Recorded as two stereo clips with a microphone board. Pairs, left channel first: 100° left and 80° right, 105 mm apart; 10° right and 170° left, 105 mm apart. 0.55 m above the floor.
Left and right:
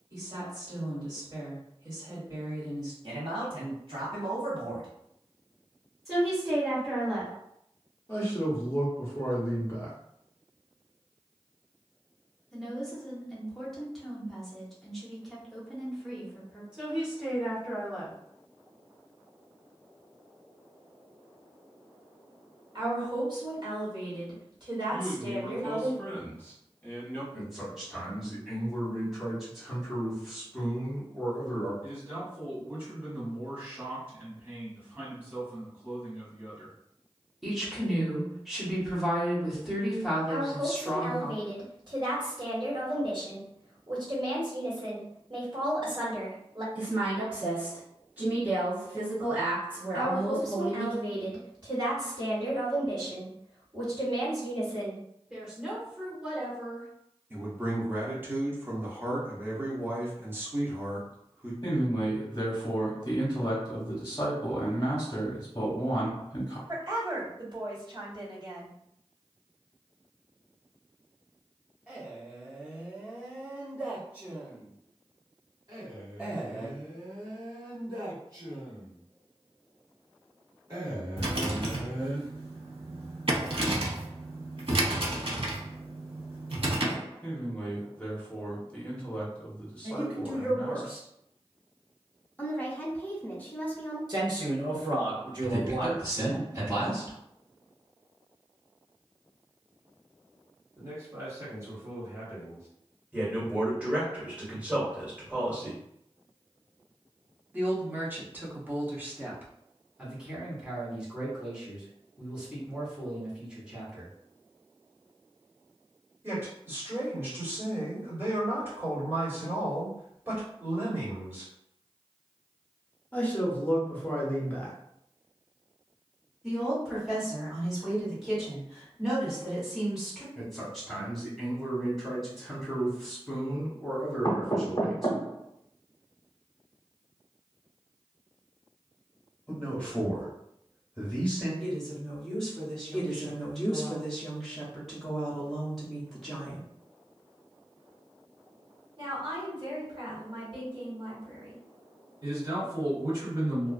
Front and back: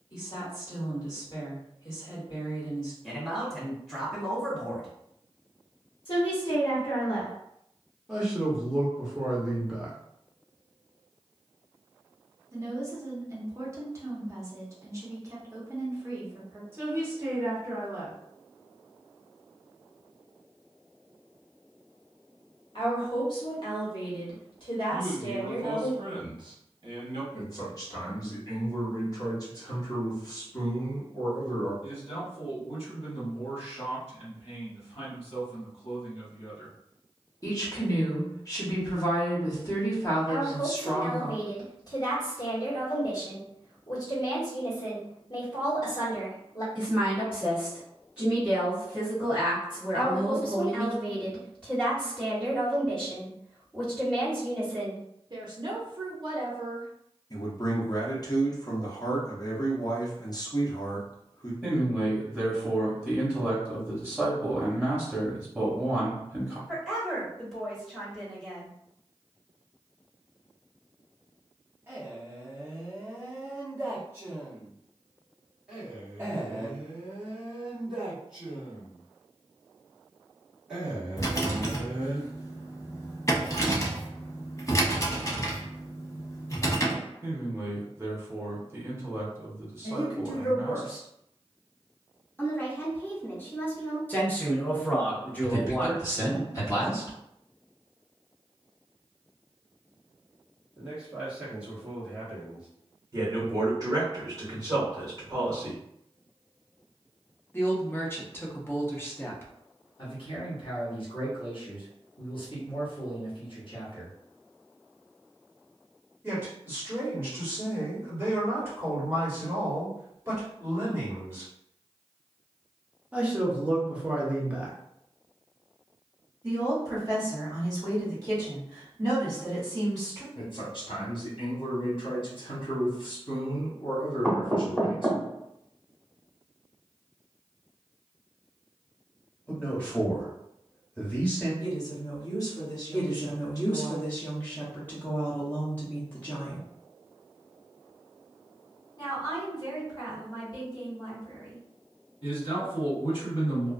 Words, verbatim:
He sat still in despair, his head buried in his... Get him out and drop him overboard. So he stayed after I left. I should have looked before I leaned back. The nose is an important tone passage and should be kept open and free for purpose. So he stayed after I left. Our hopes when elevated to that Good, standard of friends. And nope. At such times, the angler may try to tempt her with spoon or other. It is doubtful which would have been the more shocked and pained to find himself in the clothing of the other. Each canoe should be provided with thirty fathoms of straw. Our hopes when elevated to that standard of ambition, which demands unison, may fall asunder. Like his mind obsessed, Jimmy Dale's physical acts were our hopes when elevated to that standard of ambition, which demands unison. There's no fruit whatever. It would bring gratitude from the heart of every wife and sweetheart who... Seemingly, therefore, the intellect of the disciple and master is but one and... Forever, the boys chimed in again. And action. And, and action. And... Seemingly, therefore, the intellect of the disciple and, you can do your worst. On the right-hand pavement, she must be on... Sansoon or frog, the jewel of blood. The sin, at last? The next five seconds were full of happenings. He had no board of directors to consult as to policy. The old merchant took a bolder step. Of the carrying power of these great glaciers, we will speak more fully in a future chapter. Yet, strange to say, they are not called mice at all, but lemmings. I should have looked before I leaned back. The old professor, on his way to the kitchen, noticed that it seemed strange. At such times, the angler may try to tempt her with spoon or other artificial bait. Note four. These same... It is of no use for this young It is of no use for this young shepherd to go out alone to meet the giant. Now, I am very proud of my big game library. It is doubtful which would have been the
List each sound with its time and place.
0.1 s a woman speaking: 45° right, 1.7 m
3.0 s a man speaking: 100° right, 1.8 m
6.0 s a woman speaking: 25° right, 1.0 m
8.1 s a man speaking: 95° left, 0.6 m
12.5 s a woman speaking: 175° right, 0.8 m
16.7 s a woman speaking: 150° right, 1.2 m
22.8 s a woman speaking: 45° right, 1.3 m
24.9 s a man speaking: 165° left, 0.9 m
27.3 s a man speaking: 5° left, 1.3 m
31.8 s a man speaking: 20° right, 1.2 m
37.4 s a woman speaking: 5° left, 1.0 m
40.3 s a woman speaking: 55° right, 1.4 m
46.8 s a woman speaking: 130° right, 1.3 m
49.9 s a woman speaking: 90° right, 1.8 m
55.3 s a woman speaking: 160° right, 0.9 m
57.3 s a man speaking: 25° right, 0.7 m
61.6 s a man speaking: 90° left, 0.8 m
66.7 s a woman speaking: 100° right, 1.7 m
71.9 s a man speaking: 140° right, 0.8 m
75.7 s a man speaking: 110° right, 1.9 m
81.2 s a rattle: 65° right, 0.7 m
87.2 s a man speaking: 160° left, 0.7 m
89.8 s a woman speaking: 10° right, 1.3 m
92.4 s a woman speaking: 40° left, 0.8 m
94.1 s a man speaking: 80° right, 1.0 m
95.4 s a man speaking: 50° right, 1.8 m
100.8 s a man speaking: 115° right, 1.3 m
103.1 s a man speaking: 150° right, 1.4 m
107.5 s a woman speaking: 40° right, 0.6 m
110.0 s a man speaking: straight ahead, 1.1 m
116.2 s a man speaking: 135° right, 1.6 m
123.1 s a man speaking: 120° left, 0.6 m
126.4 s a woman speaking: 165° right, 1.5 m
130.3 s a man speaking: 10° left, 1.0 m
134.2 s knocking: 70° left, 0.7 m
139.5 s a man speaking: 40° left, 1.2 m
141.6 s a woman speaking: 15° left, 1.0 m
142.9 s a woman speaking: 5° left, 0.7 m
149.0 s a woman speaking: 55° right, 1.6 m
152.2 s a man speaking: 35° right, 1.7 m